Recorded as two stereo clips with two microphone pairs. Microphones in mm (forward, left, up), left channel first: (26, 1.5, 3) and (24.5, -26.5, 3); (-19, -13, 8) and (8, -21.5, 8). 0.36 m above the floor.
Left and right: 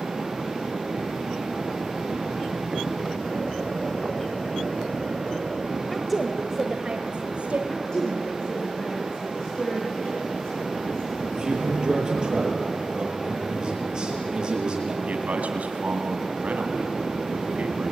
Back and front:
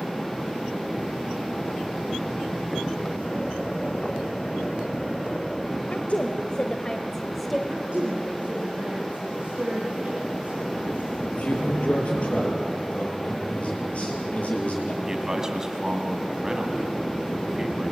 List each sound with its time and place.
5.9 s a woman speaking: 165° left, 1.8 m; by 7.6 s 110° right, 2.5 m
7.7 s a woman speaking: 30° left, 4.5 m
11.3 s a man speaking: 155° right, 7 m
15.0 s a man speaking: 90° right, 3.5 m